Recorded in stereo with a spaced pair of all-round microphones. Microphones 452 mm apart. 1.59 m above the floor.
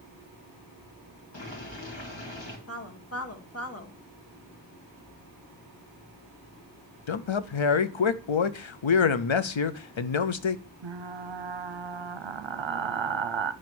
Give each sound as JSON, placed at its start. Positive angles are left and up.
{"t": 1.3, "sound": "boiling", "side_deg": 70, "distance_m": 1.6}
{"t": 2.7, "sound": "a woman speaking", "side_deg": 30, "distance_m": 1.0}
{"t": 7.1, "sound": "a man speaking", "side_deg": 85, "distance_m": 0.6}
{"t": 10.8, "sound": "frying", "side_deg": -75, "distance_m": 0.6}